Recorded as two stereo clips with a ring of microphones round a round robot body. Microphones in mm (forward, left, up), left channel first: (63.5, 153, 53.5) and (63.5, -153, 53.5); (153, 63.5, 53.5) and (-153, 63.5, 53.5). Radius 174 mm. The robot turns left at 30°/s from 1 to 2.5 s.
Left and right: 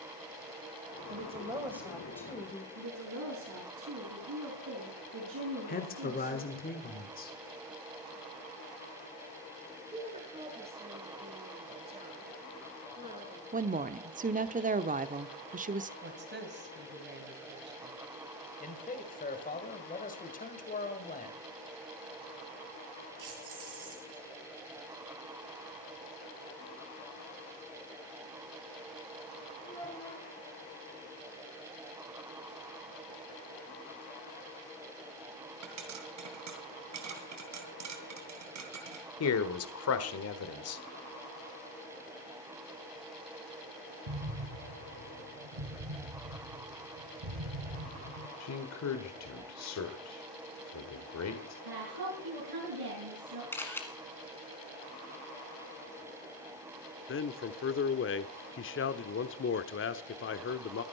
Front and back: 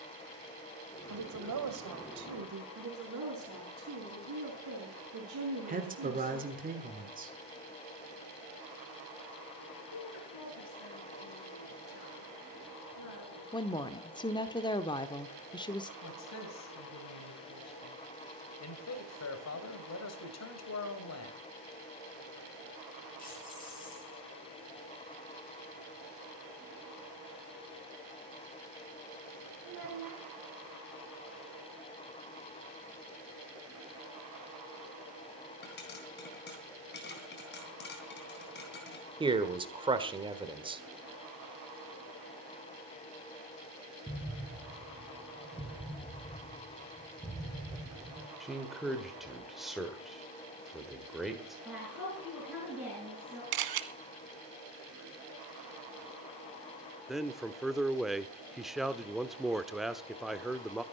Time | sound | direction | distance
1.1 | a woman speaking | 155° right | 2.5 m
2.8 | a woman speaking | 135° right | 4.5 m
5.7 | a man speaking | 135° left | 1.7 m
9.9 | a woman speaking | 20° right | 5 m
13.5 | a woman speaking | 60° right | 0.8 m
16.0 | a woman speaking | 35° right | 2.5 m
18.6 | a man speaking | 30° left | 2.5 m
23.2 | keys jangling | 65° right | 6 m
29.6 | a child speaking | 170° left | 3.5 m
35.6 | a pop | 60° right | 3 m
39.2 | a man speaking | 110° left | 1.4 m
44.1 | an explosion | 90° right | 2.5 m
48.4 | a man speaking | 90° left | 1.6 m
51.6 | a woman speaking | 95° right | 9 m
53.5 | a camera shutter | 175° left | 1.3 m
57.1 | a man speaking | 90° left | 0.9 m